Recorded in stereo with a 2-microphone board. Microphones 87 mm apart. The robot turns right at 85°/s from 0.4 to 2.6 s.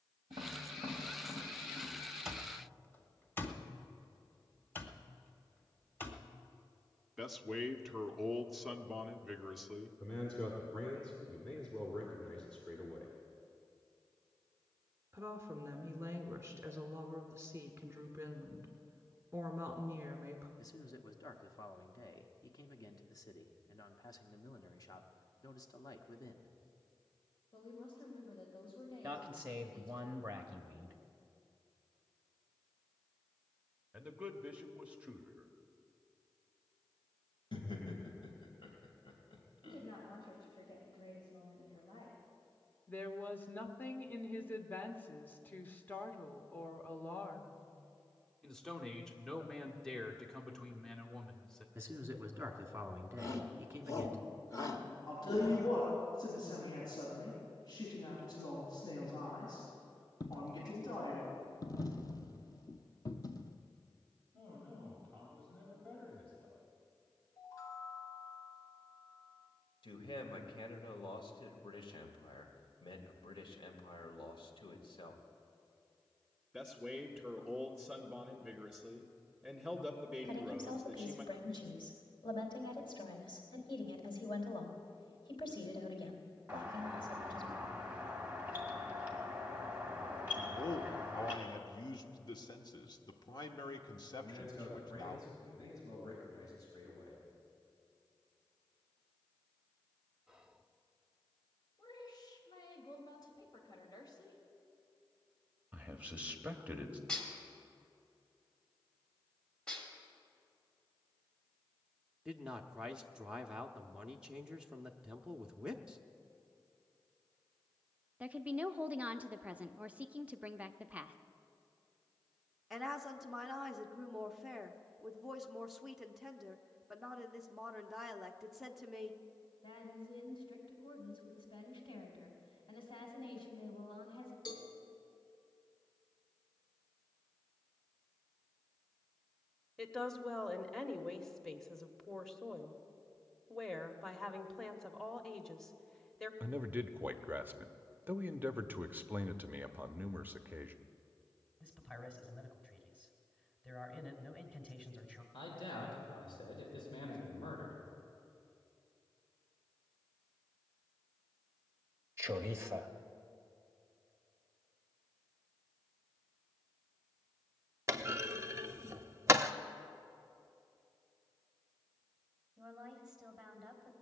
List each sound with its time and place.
0.3 s tapping: 60° right (ahead or behind), 3 m; by 2.0 s 70° left (ahead or behind), 3 m
2.2 s an alarm clock: 5° right (ahead or behind), 1.2 m; by 6.2 s 25° left (ahead or behind), 1.2 m
7.2 s a man speaking: centre (ahead or behind), 0.9 m
10.0 s a man speaking: 10° left (ahead or behind), 1.7 m
15.1 s a woman speaking: 30° right (ahead or behind), 1.5 m
20.6 s a man speaking: 45° left (ahead or behind), 1.1 m
27.5 s a woman speaking: 70° left (ahead or behind), 3 m
29.0 s a man speaking: 20° right (ahead or behind), 1.0 m
33.9 s a man speaking: 15° right (ahead or behind), 1.1 m
37.5 s laughter: 65° left (ahead or behind), 3 m
39.6 s a woman speaking: 55° left (ahead or behind), 3 m
42.9 s a woman speaking: 20° left (ahead or behind), 1.3 m
48.4 s a man speaking: 5° left (ahead or behind), 1.6 m
51.8 s a man speaking: 25° right (ahead or behind), 1.6 m
53.2 s a shout: 40° left (ahead or behind), 1.6 m
55.1 s a woman speaking: 50° left (ahead or behind), 4 m
60.2 s a dropped coin: 45° left (ahead or behind), 1.1 m
64.3 s a man speaking: 15° left (ahead or behind), 3 m
67.4 s a chime: 40° left (ahead or behind), 1.5 m
69.8 s a man speaking: 75° left (ahead or behind), 2.0 m
76.5 s a man speaking: 5° right (ahead or behind), 1.4 m
80.2 s a woman speaking: 65° left (ahead or behind), 3.5 m
86.5 s a doorbell: 15° right (ahead or behind), 2 m
90.4 s a man speaking: 50° left (ahead or behind), 1.1 m
94.2 s a man speaking: 45° left (ahead or behind), 4.5 m
100.3 s whispering: 10° right (ahead or behind), 0.8 m
101.8 s a woman speaking: 50° left (ahead or behind), 3 m
105.7 s a man speaking: 15° right (ahead or behind), 1.1 m
107.1 s dishes clattering: 10° left (ahead or behind), 2.5 m
112.2 s a man speaking: 10° right (ahead or behind), 0.7 m
118.2 s a woman speaking: 15° right (ahead or behind), 0.5 m
122.7 s a woman speaking: centre (ahead or behind), 0.9 m
129.6 s a woman speaking: 80° left, 3.5 m
134.4 s a cowbell: 55° left (ahead or behind), 2.5 m
139.8 s a woman speaking: 5° left (ahead or behind), 1.1 m
146.4 s a man speaking: 20° right (ahead or behind), 0.6 m
151.6 s a man speaking: 15° left (ahead or behind), 1.9 m
155.3 s a man speaking: 70° left (ahead or behind), 2.5 m
162.2 s a man speaking: 30° right (ahead or behind), 0.8 m
167.9 s a clunk: 30° right (ahead or behind), 0.5 m
172.6 s a woman speaking: 10° right (ahead or behind), 2.5 m